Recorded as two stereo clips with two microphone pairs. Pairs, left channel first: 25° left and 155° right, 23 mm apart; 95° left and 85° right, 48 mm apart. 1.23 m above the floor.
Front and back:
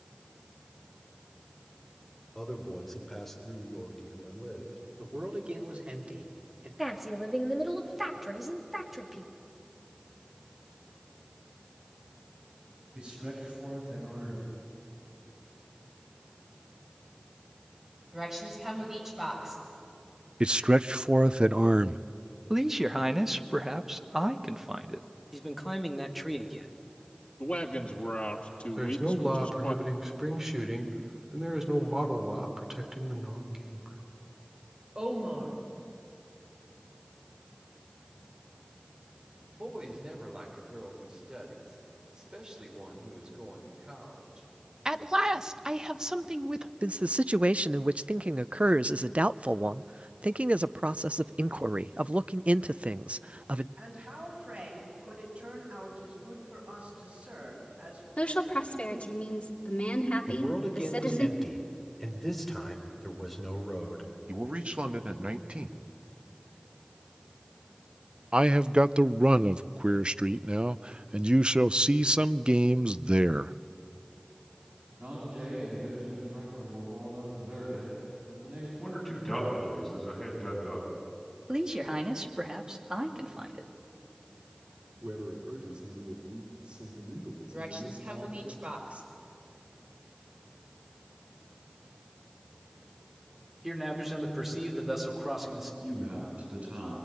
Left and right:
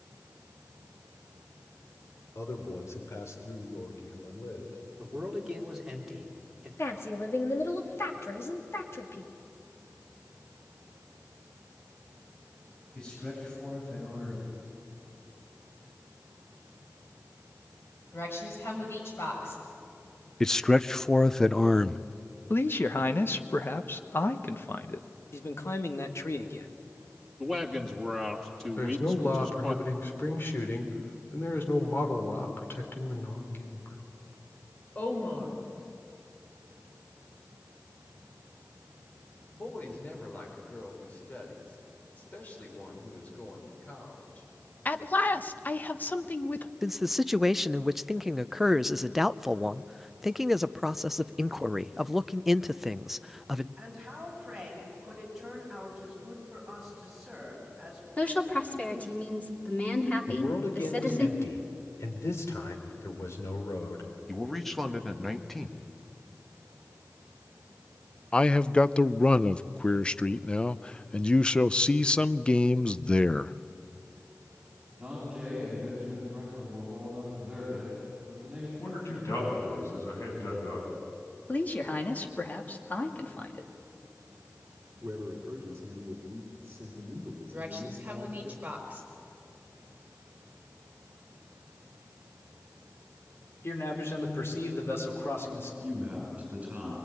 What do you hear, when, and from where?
2.4 s a man speaking: 115° left, 3.5 m; by 4.8 s 100° left, 4.5 m
5.0 s a man speaking: 165° right, 3.5 m
6.8 s a woman speaking: 125° left, 3 m
12.9 s a man speaking: 170° left, 8 m
18.1 s a woman speaking: 135° left, 7.5 m
20.4 s a man speaking: 170° left, 0.6 m
22.5 s a man speaking: 135° left, 1.2 m
25.3 s a man speaking: 120° left, 1.6 m
27.4 s a man speaking: 15° left, 2.5 m
28.8 s a man speaking: 135° left, 3 m
35.0 s a woman speaking: 160° left, 6 m
39.5 s a woman speaking: 155° left, 5 m
44.9 s a man speaking: 150° left, 0.9 m
46.8 s a man speaking: 170° right, 0.5 m
53.8 s a man speaking: 165° right, 7.5 m
58.2 s a woman speaking: 35° left, 2.5 m
60.3 s a man speaking: 115° left, 4 m
64.3 s a man speaking: straight behind, 1.4 m
68.3 s a man speaking: 165° left, 0.5 m
75.0 s a man speaking: 155° right, 7 m
78.8 s a man speaking: 115° left, 10 m
81.5 s a man speaking: 150° left, 2 m
85.0 s a man speaking: 145° right, 3.5 m
87.5 s a woman speaking: 140° right, 4.5 m
93.6 s a man speaking: 130° left, 4.5 m
95.8 s a woman speaking: 145° right, 9 m